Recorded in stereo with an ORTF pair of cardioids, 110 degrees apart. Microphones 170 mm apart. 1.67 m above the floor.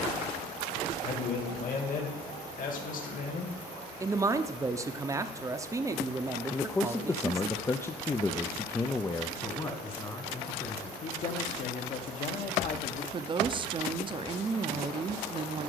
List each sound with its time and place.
1.0 s a man speaking: 50° left, 2.5 m
4.0 s a man speaking: 20° right, 0.8 m
6.5 s a man speaking: 15° left, 0.5 m
9.4 s a man speaking: 20° left, 1.6 m
11.0 s a man speaking: 45° left, 1.3 m
13.1 s a woman speaking: 30° right, 0.7 m